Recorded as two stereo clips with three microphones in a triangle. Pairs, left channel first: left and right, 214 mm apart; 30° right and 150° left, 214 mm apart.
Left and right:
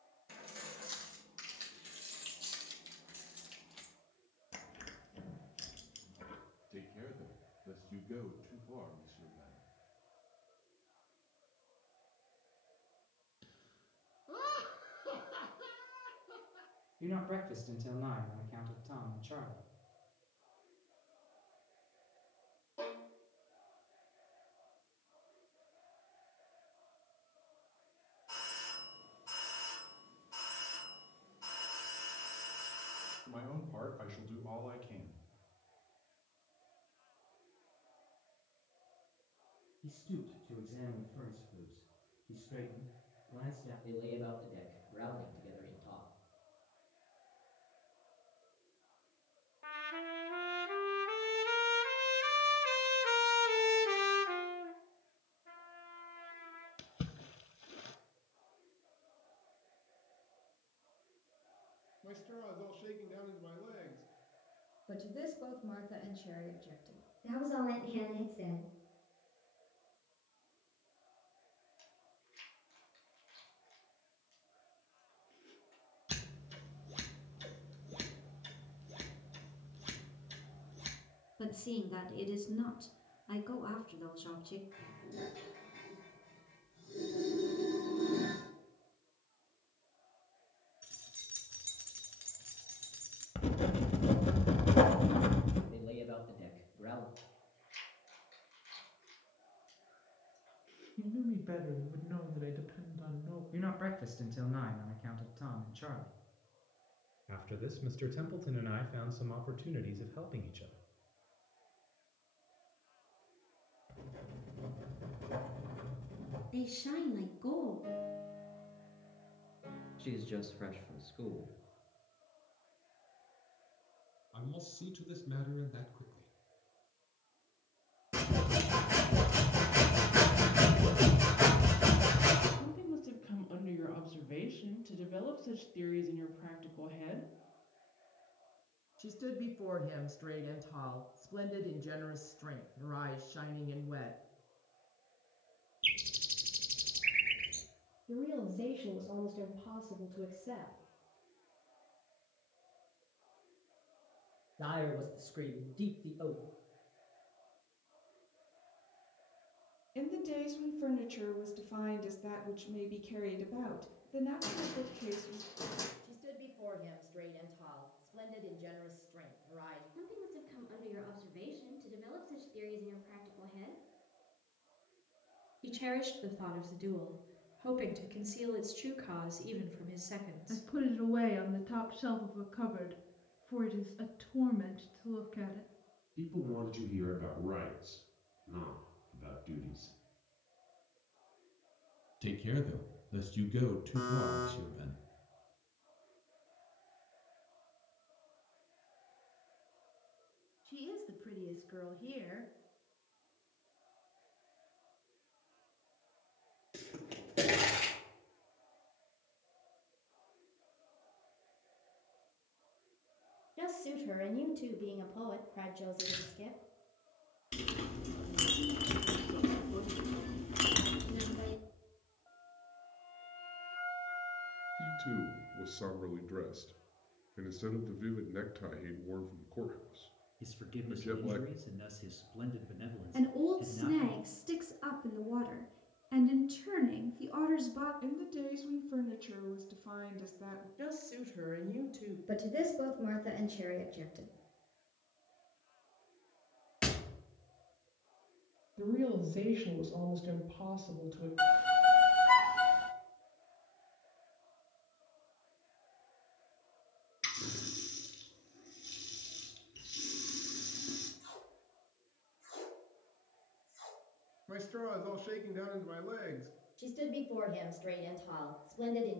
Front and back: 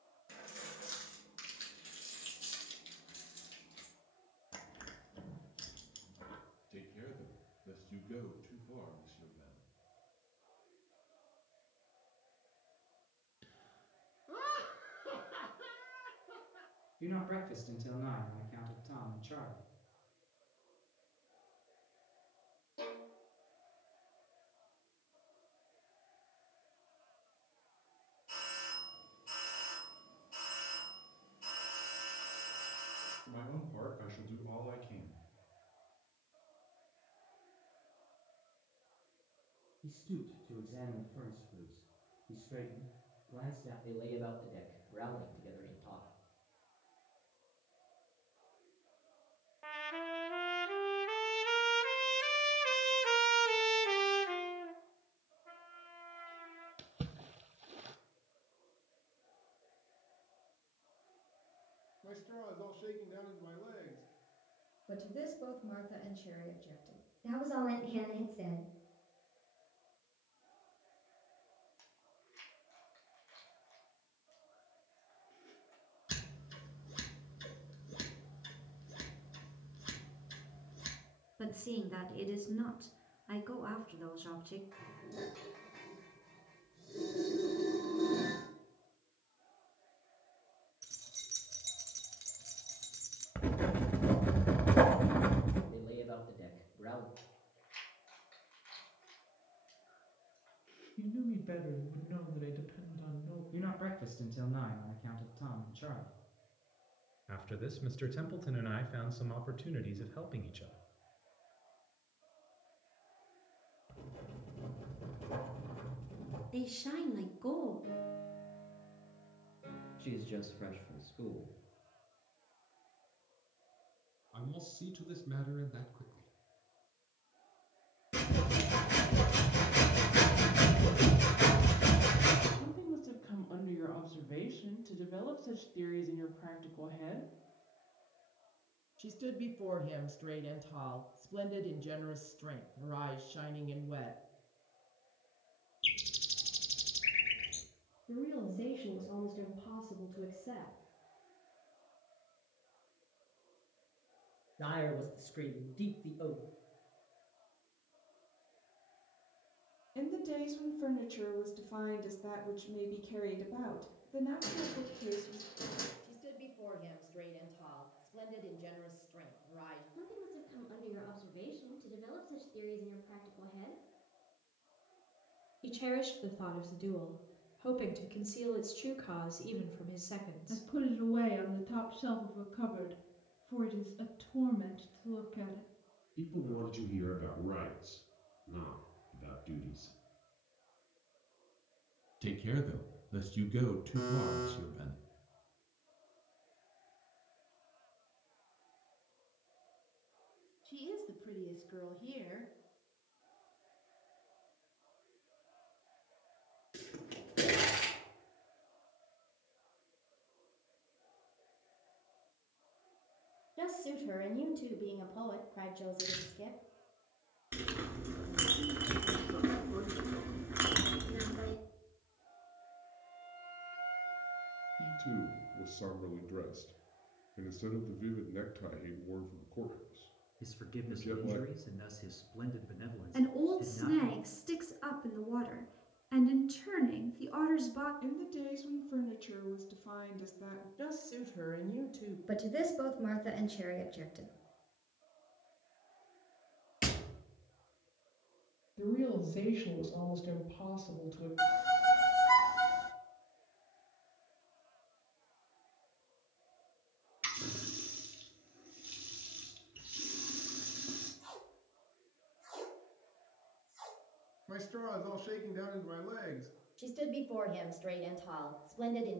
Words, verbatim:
Take care, though, lest you go too far, Monsieur Pan. Do not breakfast until nine on account of Tom and Charlie. For my own part, I shall do all I can. He stooped to examine the furnace flues. He straightened, glanced at... They lay about the deck, rallying together to talk. My straw is all shaking down into my legs. But to this both Martha and Sherry objected. That was all Aunt Hannah had said. But seeing that it is not, I go after those objects. They lay about the deck, growling. You knew me better and would know that I depend on no... Do not breakfast until nine on account of Tom and Charlie. After this, Mister Templeton and I found some opportunities of helping each other. They shine like gold. She is just fresh from school. I must see to this matter, and that quickly. Something must have come under your observation to develop such theories in your practical head. She stood before him, straight and tall, splendid in generous strength, her eyes shining and wet. The realization was almost impossible to accept. Dire was the scream, deep the oath. In the days when furniture was defined as that which may be carried about, the natural bookcase was... She stood before him, straight and tall, splendid in generous strength, her eyes... Something must have come under your observation to develop such theories in your practical head. He cherished the thought of the duel, hoping to conceal its true cause even from his seconds. I put it away on the top shelf of a cupboard, for it is a torment to look at it. People wanted to hear about rights, not about duties. Take care, though, lest you go too far, Monsieur Pen. She is the prettiest girl here. Just suit her, and you too, being a poet, cried Josie with a skip. He, too, was somberly dressed, and instead of the vivid necktie he had worn from the courthouse, his forgiveness of injuries, and thus his splendid benevolence, an old snag sticks up in the water, and in turning, the otter's body... In the days when furniture was defined as that... Just suit her, and you too... But to this both Martha and Cherry objected. The realization was almost impossible to... My straw is all shaking down into my legs. She stood before him, straight and tall, splendid in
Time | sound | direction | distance
0.3 | keys jangling | 45° right | 3.5 m
4.5 | crushing | 35° left | 1.5 m
6.7 | a man speaking | 10° right | 4 m
13.4 | laughter | 40° left | 1.2 m
17.0 | a man speaking | 40° right | 4.5 m
22.8 | a violin | 10° left | 3 m
28.3 | a doorbell | 15° left | 4.5 m
33.3 | a man speaking | 5° right | 4 m
39.8 | a man speaking | 85° left | 3 m
43.8 | a man speaking | 50° left | 5 m
49.6 | a trumpet | 120° right | 0.9 m
55.5 | a trumpet | 45° left | 5 m
56.8 | a splash | 95° left | 0.5 m
62.0 | a man speaking | 40° left | 3 m
64.9 | a woman speaking | 20° left | 3.5 m
67.2 | a woman speaking | 65° left | 2.5 m
71.8 | chewing | 45° left | 3.5 m
76.1 | scissors | 30° right | 1.7 m
81.4 | a woman speaking | 80° left | 1.3 m
84.7 | dishes clattering | 60° left | 4 m
90.8 | keys jangling | 155° right | 1.1 m
93.3 | writing | 45° left | 1.0 m
95.7 | a man speaking | 40° left | 2.5 m
97.2 | chewing | 55° left | 4.5 m
101.0 | a woman speaking | 15° right | 2 m
103.5 | a man speaking | 5° right | 1.3 m
107.3 | a man speaking | 115° right | 1.5 m
113.9 | writing | 85° right | 2.5 m
116.5 | a woman speaking | 60° left | 1.8 m
117.8 | a piano | 50° right | 4 m
120.0 | a man speaking | 5° left | 1.8 m
124.3 | a man speaking | 115° left | 1.4 m
128.1 | sawing | 15° right | 1.8 m
132.6 | a woman speaking | 40° left | 2.5 m
139.0 | a woman speaking | 150° left | 1.3 m
145.8 | a bird | 40° right | 0.6 m
148.1 | a woman speaking | 40° right | 3 m
154.6 | a man speaking | 25° right | 2.5 m
159.9 | a woman speaking | 35° left | 3 m
164.4 | a cupboard door | 15° left | 1.4 m
166.0 | a woman speaking | 80° right | 2.5 m
169.9 | a woman speaking | 90° right | 2.5 m
175.6 | a woman speaking | 85° right | 2.5 m
180.5 | a woman speaking | 10° left | 1.6 m
186.2 | a man speaking | 55° right | 4.5 m
192.2 | a man speaking | 115° left | 1.3 m
193.9 | a buzzer | 15° left | 4 m
200.7 | a woman speaking | 15° left | 1.9 m
206.7 | a pop | 30° right | 4 m
213.6 | a woman speaking | 35° left | 2.5 m
216.0 | crumpling | 35° left | 1.7 m
217.5 | a clink | 80° left | 0.8 m
222.3 | a flute | 10° left | 2.5 m
224.8 | a man speaking | 5° right | 1.4 m
230.4 | a man speaking | 85° right | 1.4 m
233.1 | a woman speaking | 115° right | 1.2 m
238.0 | a woman speaking | 55° right | 1.4 m
240.8 | a woman speaking | 95° right | 2 m
242.3 | a woman speaking | 120° right | 1.4 m
246.8 | tapping | 5° left | 1.8 m
248.8 | a woman speaking | 65° right | 4 m
251.4 | a violin | 15° left | 0.6 m
257.2 | a running tap | 70° left | 1.9 m
261.2 | tape being pulled | 65° left | 1.7 m
264.5 | a man speaking | 155° right | 1.2 m
266.8 | a woman speaking | 60° left | 3.5 m